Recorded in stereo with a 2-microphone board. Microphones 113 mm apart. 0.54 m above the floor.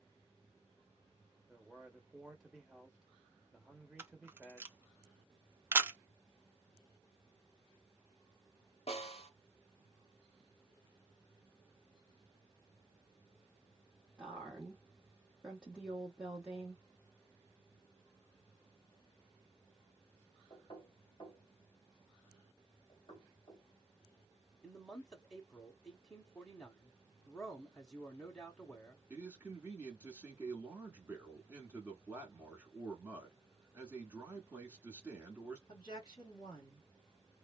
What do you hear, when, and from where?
1.5 s a man speaking: centre (ahead or behind), 0.8 m
4.0 s a camera shutter: 20° right (ahead or behind), 0.5 m
8.9 s a snare drum: 60° left (ahead or behind), 0.7 m
14.2 s a woman speaking: 10° right (ahead or behind), 1.1 m
20.5 s knocking: 45° left (ahead or behind), 1.3 m
24.6 s a man speaking: 5° left (ahead or behind), 0.9 m
29.1 s a man speaking: 15° right (ahead or behind), 1.2 m
35.7 s a woman speaking: 40° left (ahead or behind), 1.7 m